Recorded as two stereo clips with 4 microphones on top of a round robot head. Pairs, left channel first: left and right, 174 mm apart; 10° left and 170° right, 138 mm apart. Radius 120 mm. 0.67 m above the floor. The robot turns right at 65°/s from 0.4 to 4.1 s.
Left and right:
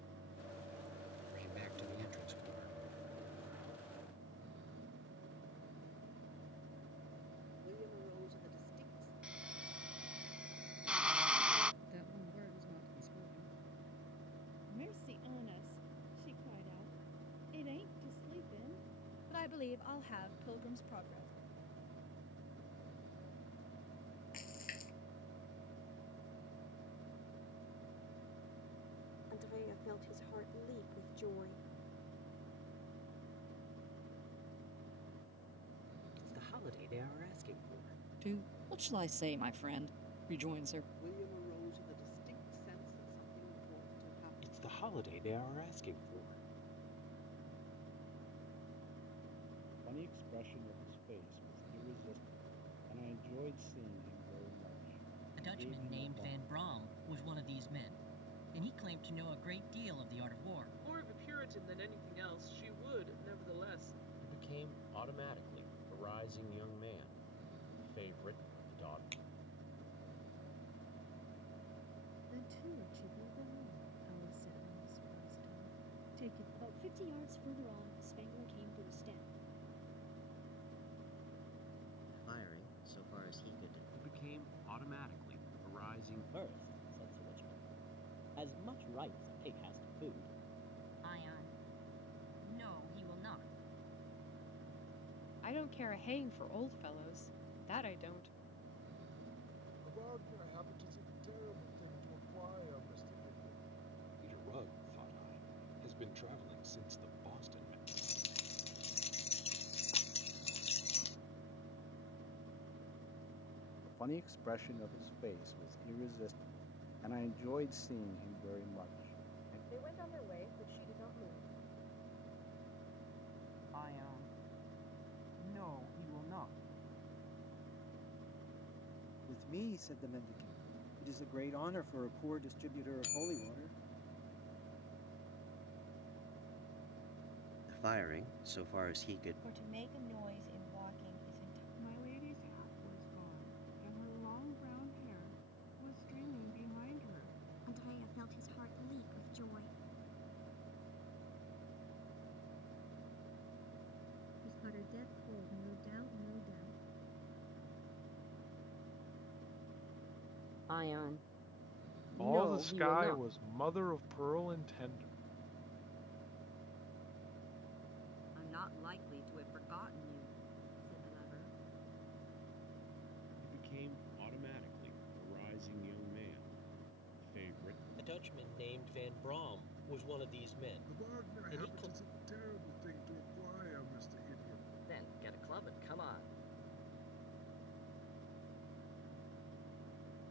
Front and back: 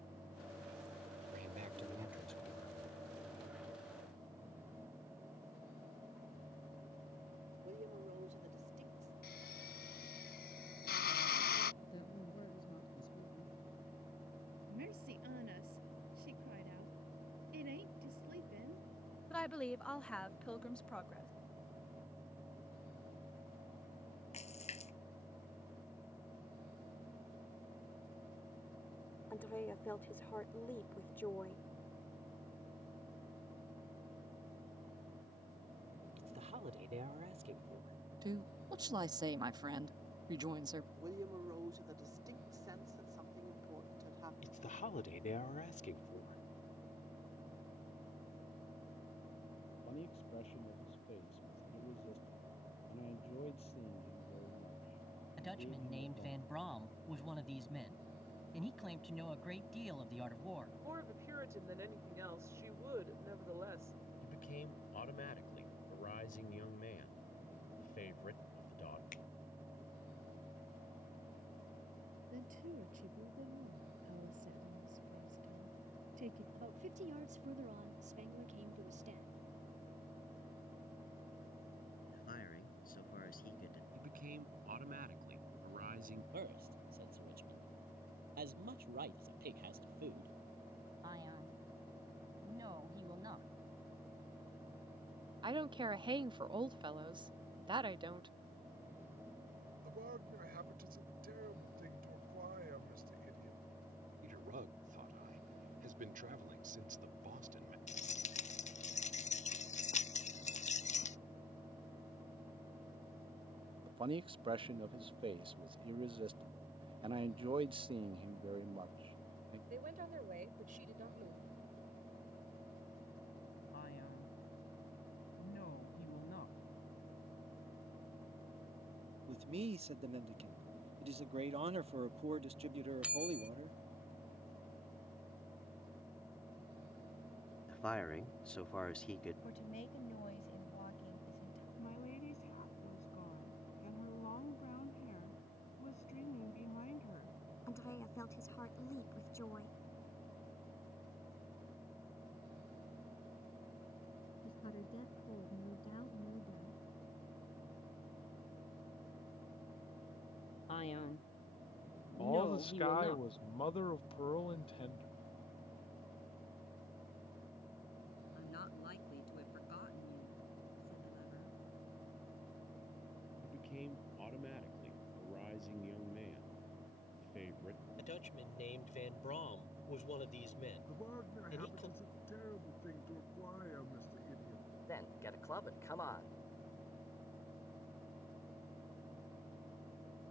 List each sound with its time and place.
1.3 s a man speaking: 145° right; by 3.0 s 35° right
7.6 s a woman speaking: 130° right
9.2 s a drill: 5° right
11.8 s a woman speaking: 55° right
14.7 s a woman speaking: 155° right
19.3 s a woman speaking: 90° left
24.3 s a splash: 50° left
29.3 s a woman speaking: 90° left
36.2 s a woman speaking: 120° right
38.2 s a woman speaking: 120° right
41.0 s a woman speaking: 130° left
44.4 s a woman speaking: 40° left
49.7 s a man speaking: 45° right
55.4 s a man speaking: 80° right
60.8 s a woman speaking: 95° right
64.2 s a man speaking: 30° left
69.1 s a finger snap: 35° right
72.3 s a woman speaking: 125° right
76.5 s a woman speaking: 140° right
82.1 s a man speaking: 25° left
83.9 s a man speaking: 175° left
86.3 s a man speaking: 170° right
91.0 s a man speaking: 100° right
95.4 s a woman speaking: 140° left
99.8 s a man speaking: 155° right
104.2 s a man speaking: 145° right
107.9 s keys jangling: 35° left
113.9 s a man speaking: 155° left
119.7 s a woman speaking: 170° left
123.7 s a man speaking: 15° right
129.3 s a man speaking: 160° left
133.0 s a bell: 110° left
137.7 s a man speaking: 70° right
139.4 s a woman speaking: 40° right
141.8 s a woman speaking: 45° left
147.7 s a woman speaking: 80° left
154.4 s a woman speaking: 55° right
160.7 s a man speaking: 25° right
162.2 s a man speaking: 5° right
168.3 s a woman speaking: 10° right
173.4 s a man speaking: 80° right
178.0 s a man speaking: 40° left
180.9 s a man speaking: 70° right
184.9 s a man speaking: 80° left